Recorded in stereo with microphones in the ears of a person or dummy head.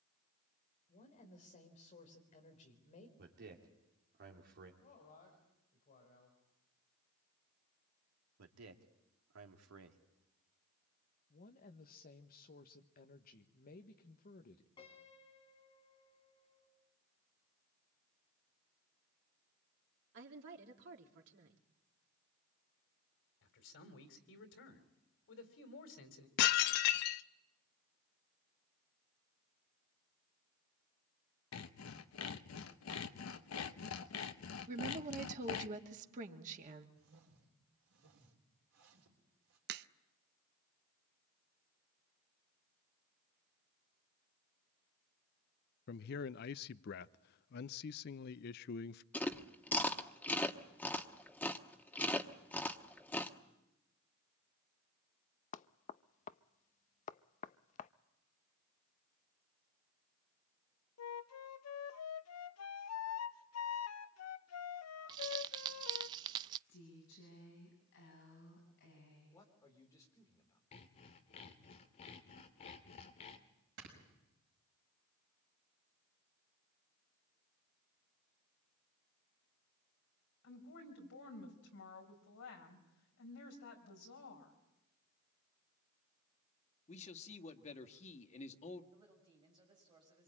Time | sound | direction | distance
0.9 | a woman speaking | 30° left (ahead or behind) | 4 m
3.2 | a man speaking | 50° right (ahead or behind) | 3 m
4.8 | a man speaking | 35° left (ahead or behind) | 5.5 m
8.4 | a man speaking | 80° right | 2.5 m
11.3 | a woman speaking | 40° left (ahead or behind) | 1.4 m
14.8 | a piano | 25° left (ahead or behind) | 3.5 m
20.1 | a woman speaking | 70° right (ahead or behind) | 3 m
23.4 | a man speaking | 80° left | 3.5 m
26.4 | dishes clattering | 55° left (ahead or behind) | 0.5 m
31.5 | sawing | 75° left (ahead or behind) | 0.9 m
34.7 | a woman speaking | 40° right (ahead or behind) | 2.5 m
37.0 | a whoosh | 70° right (ahead or behind) | 4 m
39.7 | a crack | 60° right (ahead or behind) | 0.7 m
45.9 | a man speaking | 55° left (ahead or behind) | 0.6 m
49.1 | chewing | 10° left (ahead or behind) | 1.3 m
55.5 | knocking | 45° left (ahead or behind) | 0.6 m
61.0 | a flute | 75° left (ahead or behind) | 0.6 m
65.1 | keys jangling | 25° right (ahead or behind) | 0.5 m
66.7 | a woman speaking | 60° left (ahead or behind) | 8 m
69.3 | a man speaking | 15° left (ahead or behind) | 4 m
70.7 | sawing | 30° left (ahead or behind) | 1.4 m
73.8 | snoring | 50° right (ahead or behind) | 6 m
80.4 | a woman speaking | 65° left (ahead or behind) | 5 m
86.9 | a man speaking | 40° left (ahead or behind) | 1.6 m
88.9 | a woman speaking | 25° right (ahead or behind) | 7 m